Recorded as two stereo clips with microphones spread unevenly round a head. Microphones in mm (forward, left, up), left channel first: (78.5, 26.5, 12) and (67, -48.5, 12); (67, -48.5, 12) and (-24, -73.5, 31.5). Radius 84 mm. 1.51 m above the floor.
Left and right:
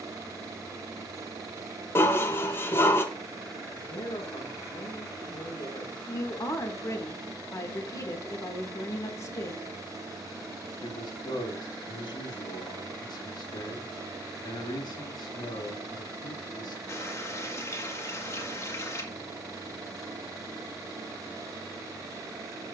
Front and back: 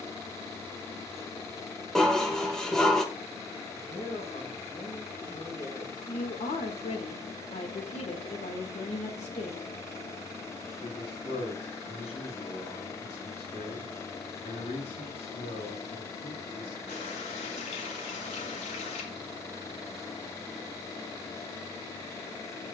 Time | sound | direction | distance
1.9 | dishes clattering | 120° left | 0.5 m
3.7 | a man speaking | 50° left | 2 m
6.1 | a woman speaking | 35° left | 2 m
10.8 | a man speaking | 60° left | 2.5 m
16.9 | a running tap | 35° left | 1.9 m